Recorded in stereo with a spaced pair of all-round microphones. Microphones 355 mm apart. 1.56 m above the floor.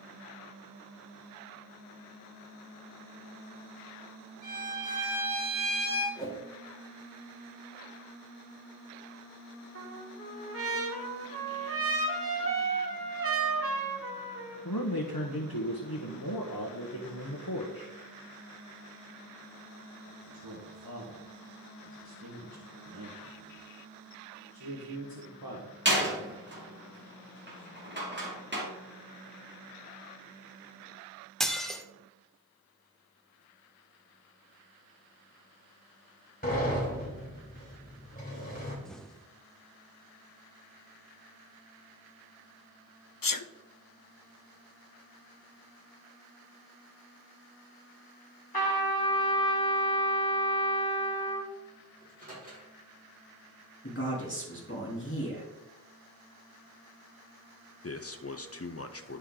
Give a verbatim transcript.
The room they turned into was even more odd looking than the porch. It's like a father. It's huge. She reviewed some fire. The goddess was born here. This was too much for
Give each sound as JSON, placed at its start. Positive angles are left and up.
{"t": 4.4, "sound": "a violin", "side_deg": -50, "distance_m": 3.0}
{"t": 6.2, "sound": "a whoosh", "side_deg": 15, "distance_m": 2.0}
{"t": 9.8, "sound": "a trumpet", "side_deg": -40, "distance_m": 1.5}
{"t": 14.7, "sound": "a man speaking", "side_deg": 70, "distance_m": 1.0}
{"t": 20.1, "sound": "a man speaking", "side_deg": -80, "distance_m": 1.4}
{"t": 25.9, "sound": "a door slam", "side_deg": -30, "distance_m": 2.0}
{"t": 31.4, "sound": "dishes clattering", "side_deg": 0, "distance_m": 0.7}
{"t": 36.4, "sound": "a sliding door", "side_deg": 25, "distance_m": 3.0}
{"t": 38.9, "sound": "an explosion", "side_deg": 0, "distance_m": 0.6}
{"t": 43.2, "sound": "a sneeze", "side_deg": 65, "distance_m": 0.6}
{"t": 48.5, "sound": "a trumpet", "side_deg": 80, "distance_m": 1.2}
{"t": 52.0, "sound": "a microwave", "side_deg": -25, "distance_m": 4.0}
{"t": 53.8, "sound": "a man speaking", "side_deg": 35, "distance_m": 3.0}
{"t": 57.8, "sound": "a man speaking", "side_deg": 40, "distance_m": 0.5}